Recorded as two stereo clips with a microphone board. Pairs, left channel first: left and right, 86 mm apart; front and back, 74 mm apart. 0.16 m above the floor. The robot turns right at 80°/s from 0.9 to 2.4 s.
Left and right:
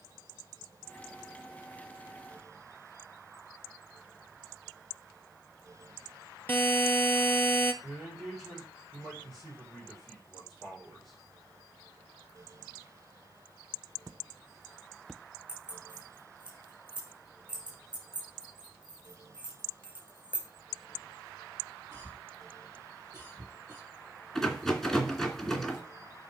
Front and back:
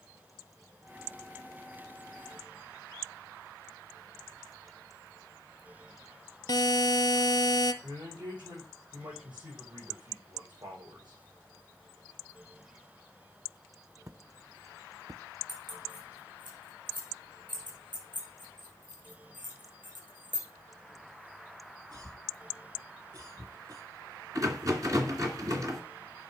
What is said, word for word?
In an engagement, you might conceivably defeat one's followers.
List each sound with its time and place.
6.5 s a buzzer: 25° left, 1.5 m
7.8 s a man speaking: straight behind, 9 m
14.1 s footsteps: 130° right, 0.7 m; by 15.2 s 170° left, 0.8 m
15.5 s keys jangling: 170° right, 7.5 m
21.9 s a cough: 155° right, 6 m
24.4 s a rattle: 170° left, 2.5 m